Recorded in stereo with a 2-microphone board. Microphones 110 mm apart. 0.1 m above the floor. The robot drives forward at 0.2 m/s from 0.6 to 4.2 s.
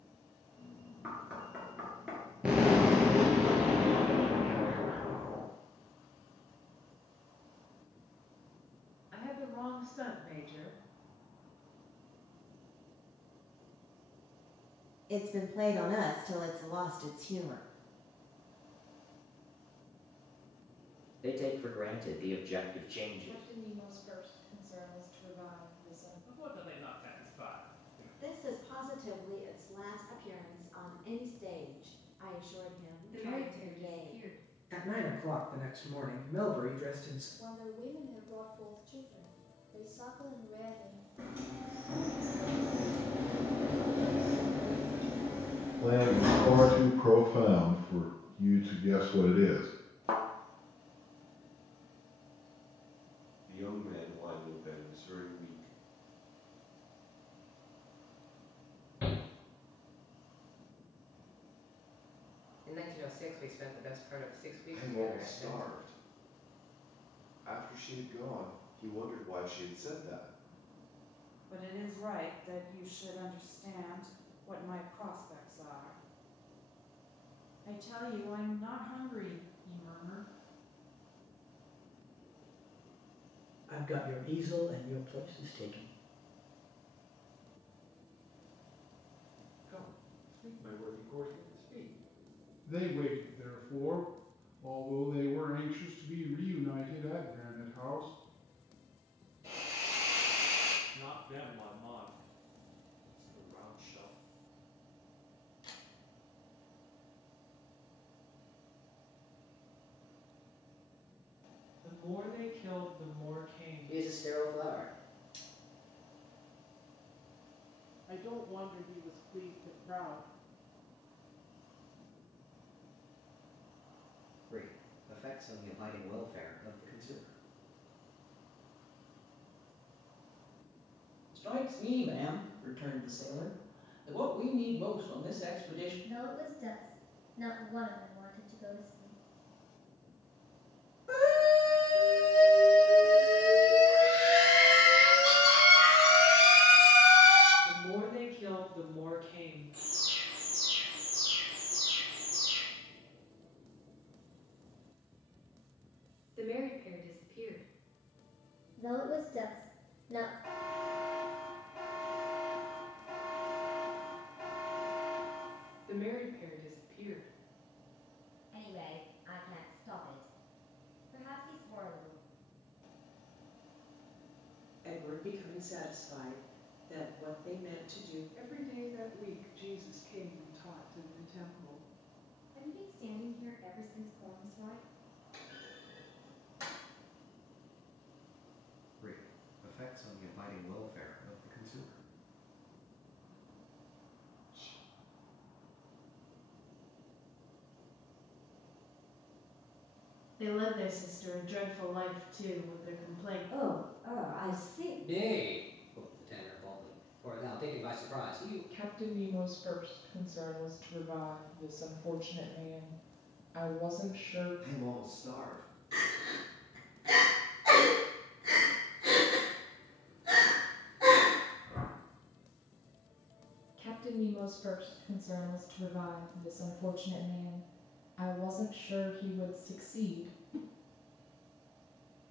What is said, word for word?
I had the wrong stunt, Major. It's been played on us till it's lost its humor. They take for granted the objective changes. Captain Nemo's first concern was to revive the seven. But what are they not satisfied? This is positively its last appearance on any stage, I assured him, the trying to be gay. At nine o'clock the next morning, Melbury dressed in... When their women have brought forth children, they suckle and rear them. That is far too profound for you to guess what it is. The young man lying in bed was very weak. In nineteen oh six, we spent the best part of six weeks together. I'm almost starved. After she had gone, he wondered why she had said that. But it is right that you should understand what my prospects are. I tell you, I'm not hungry, he murmured. I've got your easel and your place is taken. Come, speak, my worthy courtier, speak. They waited, therefore, although they were anxious to be reunited at Granite House. Not them, my man. It's the round shell. The more they killed, the more came. He is a sterile flower. I don't wonder he was pleased and proud. three. Effects on the abiding welfare of the consumer. Strikes me, ma'am, returned the sailor, that what we need most on this expedition... No, it was dusk. Not one of them wanted to go to sleep. The more they killed, the more came. The married pair disappeared. Though it was dusk, not... The married pair disappeared. Anyway, I can't stop it. Perhaps he swore a little. Edward, becoming satisfied that what they meant to do... Every day that week, Jesus came and taught in the temple. Have you been standing here ever since corn was ripe? three. Effects on the abiding welfare of the consumer. They led their sister a dreadful life, too, with their complaint. Oh, oh, I see. Nay, quoth the tanner baldly, for thou taken by surprise, he you... Captain Nemo's first concern was to revive this unfortunate man. I wasn't sure... I am almost starved. Captain Nemo's first concern was to revive this unfortunate man. I wasn't sure he would succeed.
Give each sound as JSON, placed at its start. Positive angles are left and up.
{"t": 1.0, "sound": "knocking", "side_deg": -10, "distance_m": 1.2}
{"t": 2.4, "sound": "an explosion", "side_deg": -10, "distance_m": 0.6}
{"t": 9.1, "sound": "a woman speaking", "side_deg": 10, "distance_m": 1.1}
{"t": 15.1, "sound": "a woman speaking", "side_deg": -10, "distance_m": 2.0}
{"t": 21.2, "sound": "a man speaking", "side_deg": -5, "distance_m": 1.4}
{"t": 23.2, "sound": "a woman speaking", "side_deg": -5, "distance_m": 1.8}
{"t": 26.2, "sound": "a man speaking", "side_deg": 25, "distance_m": 1.6}
{"t": 28.2, "sound": "a woman speaking", "side_deg": -10, "distance_m": 1.2}
{"t": 33.1, "sound": "a woman speaking", "side_deg": -15, "distance_m": 1.5}
{"t": 34.7, "sound": "a man speaking", "side_deg": 10, "distance_m": 1.7}
{"t": 37.4, "sound": "a woman speaking", "side_deg": 40, "distance_m": 1.8}
{"t": 41.2, "sound": "a sliding door", "side_deg": -20, "distance_m": 0.5}
{"t": 45.8, "sound": "a man speaking", "side_deg": -20, "distance_m": 1.7}
{"t": 50.1, "sound": "a thud", "side_deg": -70, "distance_m": 0.9}
{"t": 53.5, "sound": "a man speaking", "side_deg": 30, "distance_m": 1.5}
{"t": 59.0, "sound": "a shout", "side_deg": -20, "distance_m": 1.2}
{"t": 62.7, "sound": "a man speaking", "side_deg": -20, "distance_m": 1.1}
{"t": 64.7, "sound": "a man speaking", "side_deg": -25, "distance_m": 1.4}
{"t": 71.5, "sound": "a woman speaking", "side_deg": -15, "distance_m": 1.8}
{"t": 77.7, "sound": "a woman speaking", "side_deg": 30, "distance_m": 1.6}
{"t": 83.7, "sound": "a man speaking", "side_deg": -20, "distance_m": 1.1}
{"t": 89.7, "sound": "a man speaking", "side_deg": -25, "distance_m": 1.1}
{"t": 92.7, "sound": "a man speaking", "side_deg": 10, "distance_m": 1.2}
{"t": 99.4, "sound": "a hiss", "side_deg": -30, "distance_m": 1.4}
{"t": 100.8, "sound": "a man speaking", "side_deg": -10, "distance_m": 1.2}
{"t": 105.6, "sound": "a camera shutter", "side_deg": 45, "distance_m": 0.5}
{"t": 111.8, "sound": "a woman speaking", "side_deg": -20, "distance_m": 2.0}
{"t": 113.9, "sound": "a man speaking", "side_deg": 30, "distance_m": 1.6}
{"t": 115.3, "sound": "cutlery clinking", "side_deg": 50, "distance_m": 1.6}
{"t": 118.1, "sound": "a woman speaking", "side_deg": 30, "distance_m": 1.3}
{"t": 124.5, "sound": "a man speaking", "side_deg": -35, "distance_m": 1.5}
{"t": 131.3, "sound": "a woman speaking", "side_deg": -40, "distance_m": 2.0}
{"t": 136.0, "sound": "a woman speaking", "side_deg": -30, "distance_m": 1.8}
{"t": 141.1, "sound": "a scream", "side_deg": -10, "distance_m": 1.5}
{"t": 147.7, "sound": "a woman speaking", "side_deg": -40, "distance_m": 1.3}
{"t": 149.7, "sound": "an alarm", "side_deg": -35, "distance_m": 1.9}
{"t": 156.4, "sound": "a woman speaking", "side_deg": -40, "distance_m": 1.4}
{"t": 158.8, "sound": "a woman speaking", "side_deg": 40, "distance_m": 1.4}
{"t": 160.4, "sound": "a buzzer", "side_deg": -5, "distance_m": 0.7}
{"t": 165.9, "sound": "a woman speaking", "side_deg": -40, "distance_m": 1.3}
{"t": 168.5, "sound": "a woman speaking", "side_deg": -30, "distance_m": 1.8}
{"t": 174.8, "sound": "a woman speaking", "side_deg": -20, "distance_m": 1.6}
{"t": 178.3, "sound": "a woman speaking", "side_deg": -15, "distance_m": 1.1}
{"t": 182.5, "sound": "a woman speaking", "side_deg": -35, "distance_m": 2.0}
{"t": 185.3, "sound": "a clunk", "side_deg": -30, "distance_m": 1.7}
{"t": 189.0, "sound": "a man speaking", "side_deg": 15, "distance_m": 1.1}
{"t": 194.5, "sound": "whispering", "side_deg": 15, "distance_m": 1.1}
{"t": 200.4, "sound": "a woman speaking", "side_deg": 20, "distance_m": 1.7}
{"t": 203.5, "sound": "a woman speaking", "side_deg": -35, "distance_m": 1.3}
{"t": 205.0, "sound": "a man speaking", "side_deg": 10, "distance_m": 1.7}
{"t": 208.7, "sound": "a woman speaking", "side_deg": -25, "distance_m": 1.9}
{"t": 214.6, "sound": "a man speaking", "side_deg": 10, "distance_m": 1.7}
{"t": 215.9, "sound": "crying", "side_deg": -40, "distance_m": 1.4}
{"t": 221.7, "sound": "a whoosh", "side_deg": -5, "distance_m": 1.7}
{"t": 223.8, "sound": "a woman speaking", "side_deg": 20, "distance_m": 1.2}
{"t": 230.5, "sound": "a whoosh", "side_deg": -40, "distance_m": 1.4}